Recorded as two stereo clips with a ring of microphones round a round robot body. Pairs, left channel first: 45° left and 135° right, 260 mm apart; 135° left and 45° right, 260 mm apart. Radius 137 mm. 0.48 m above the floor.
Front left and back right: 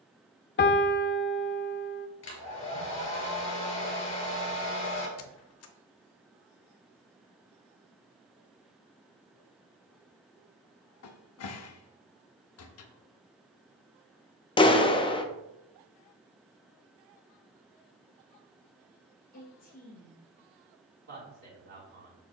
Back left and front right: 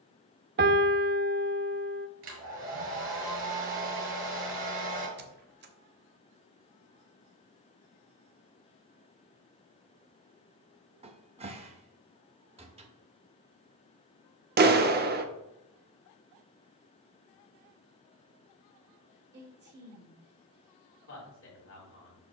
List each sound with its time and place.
0.6 s a piano: straight ahead, 0.5 m
2.2 s a hair dryer: straight ahead, 2 m
5.2 s a squeak: 10° left, 0.7 m
11.0 s a cupboard door: 20° left, 0.7 m
14.6 s a clap: 15° right, 0.7 m
19.3 s a woman speaking: 5° right, 1.7 m
21.1 s a man speaking: 175° left, 3.5 m